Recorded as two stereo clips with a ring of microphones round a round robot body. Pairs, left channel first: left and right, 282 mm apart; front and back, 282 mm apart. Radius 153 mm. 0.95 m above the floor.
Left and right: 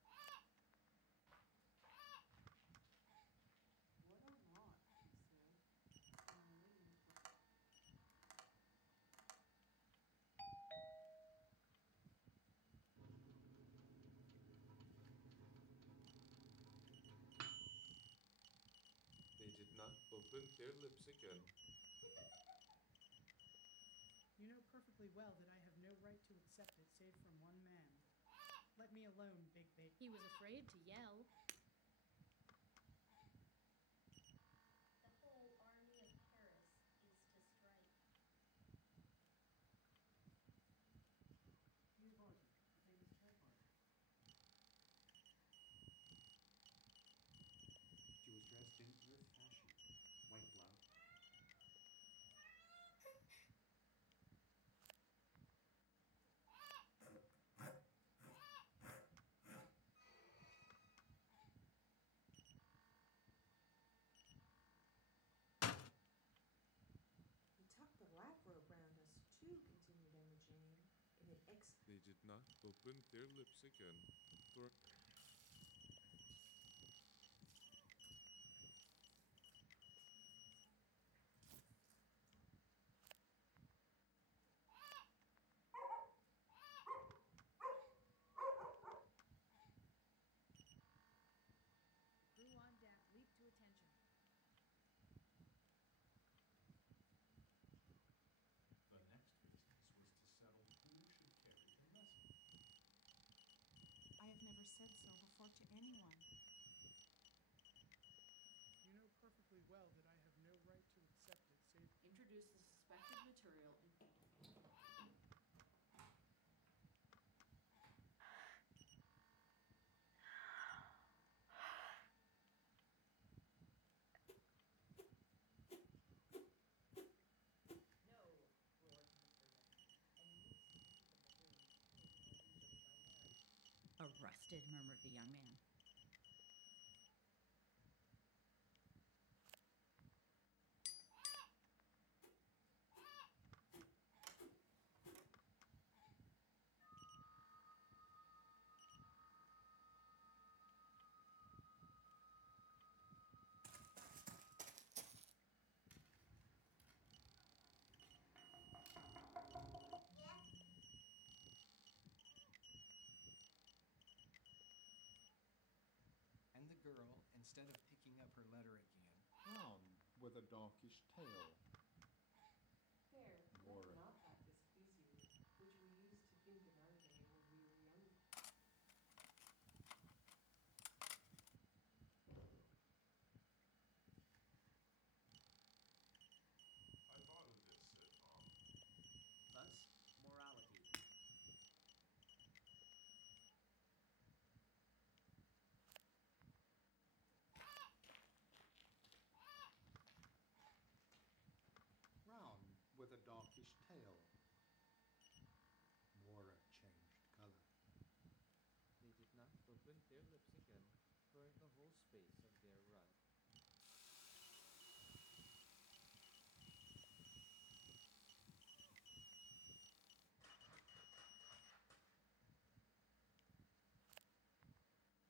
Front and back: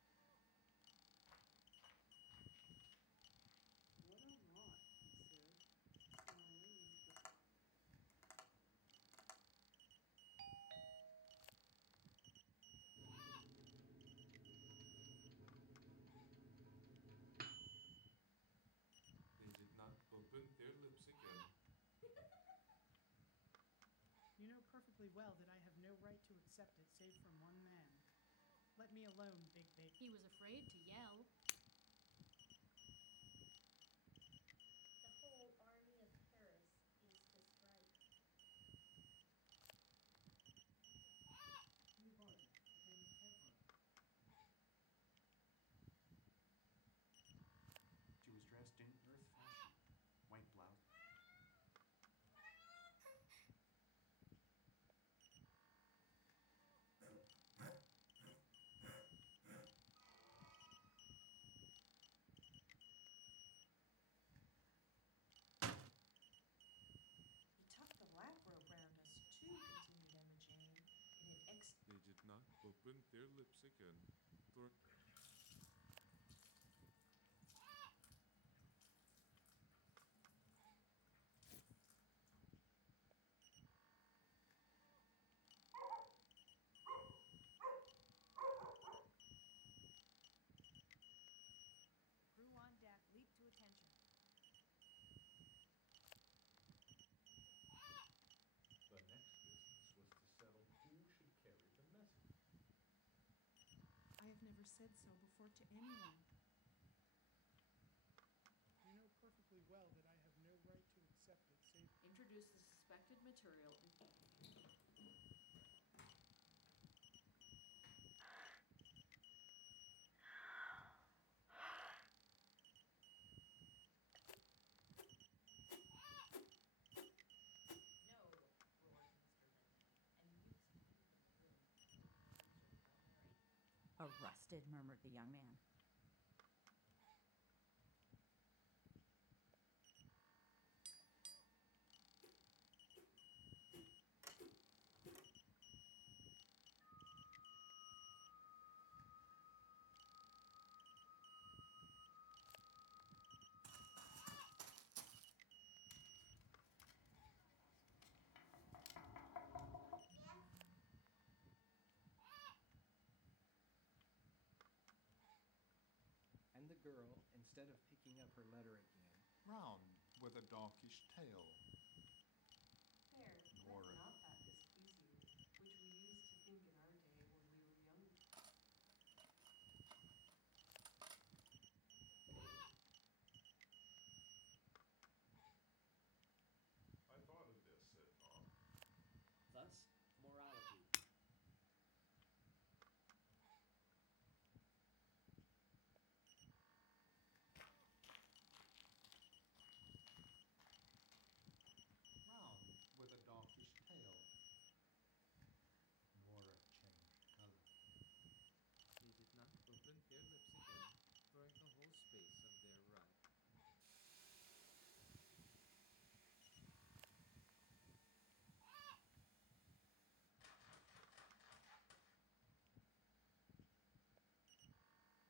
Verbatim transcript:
What or not, she said, smiling. They did not open their lips again. You know perfectly well that I have no right to accept it save from one man. Let me alone, Big Big. He was afraid to yell. The whole army of Paris is to strike. He is Martin. His name is Terrified. She was dressed in Earth fashion. White blouse. Around us too, continued Emma Jane. In an ex- they did not open their lips again. For crew on deck, leap to attention. The next business was to settle who should carry the message. I have never said so before to anyone. You know perfectly well that I have no right to accept it, save... Introduce the suspected material and... Arrested, murmured the young man. And the girl, instead of picking up her letter again, yawned with a donkish tail. There, Laura. We not had this quiz unit, which we used to think in our day when we were young. I thought of this, said Bob. Thus, morality. With a darkish tail. Mora changed color. They did not open their lips again during the whole space of their ride.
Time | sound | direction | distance
1.2 | footsteps | straight ahead | 5 m
4.0 | a woman speaking | 55° right | 2 m
6.1 | tapping | 80° right | 2.5 m
10.4 | a doorbell | 170° left | 0.9 m
13.0 | a microwave | 120° right | 2.0 m
19.4 | a man speaking | straight behind | 3 m
22.0 | a giggle | 50° left | 3.5 m
24.4 | a man speaking | 40° left | 1.1 m
30.0 | a woman speaking | 145° right | 1.1 m
31.5 | breaking glass | 25° right | 0.5 m
35.0 | a woman speaking | 90° left | 4.5 m
42.0 | a man speaking | 100° left | 7.5 m
48.2 | a man speaking | 25° left | 1.9 m
50.9 | a cat meowing | 20° right | 4 m
53.0 | a gasp | 150° left | 1.3 m
57.0 | sawing | 120° left | 5.5 m
60.0 | a squeak | 145° left | 1.7 m
65.6 | a door slam | 130° left | 0.7 m
67.6 | a woman speaking | 10° left | 2.5 m
71.9 | a man speaking | 135° left | 0.5 m
74.8 | a running tap | 20° right | 8 m
81.5 | tearing paper | 55° right | 0.8 m
85.7 | a dog barking | straight behind | 4 m
92.2 | a woman speaking | 35° left | 1.0 m
98.9 | a man speaking | 95° left | 3.5 m
104.2 | a woman speaking | 55° left | 1.0 m
108.8 | a man speaking | 130° right | 1.1 m
112.0 | a woman speaking | 40° right | 2 m
114.0 | footsteps | 55° left | 1.1 m
118.2 | breathing | 95° right | 0.7 m
124.3 | a whoosh | 20° left | 1.2 m
128.0 | a woman speaking | 5° right | 4 m
134.0 | a woman speaking | 105° right | 0.8 m
140.8 | tapping | 105° left | 0.6 m
142.2 | a whoosh | 65° left | 3.5 m
144.2 | a sliding door | 100° right | 3 m
146.8 | a flute | 95° left | 5 m
153.6 | running footsteps | 150° right | 3 m
155.9 | tapping | 5° right | 1.9 m
160.1 | a child speaking | 125° left | 3 m
166.5 | a man speaking | 95° left | 1.1 m
169.4 | a man speaking | 15° left | 1.0 m
173.1 | a woman speaking | 15° right | 8 m
178.3 | cutlery clinking | 105° left | 0.7 m
182.3 | knocking | 115° left | 3 m
187.1 | a man speaking | 85° left | 4.5 m
189.5 | a man speaking | 115° right | 2.5 m
190.9 | breaking glass | 5° left | 0.6 m
197.5 | footsteps | 50° left | 1.2 m
202.2 | a man speaking | straight behind | 1.7 m
209.0 | a man speaking | 5° left | 0.9 m
213.8 | a hiss | 120° left | 2.5 m
220.4 | a whoosh | 10° left | 4.5 m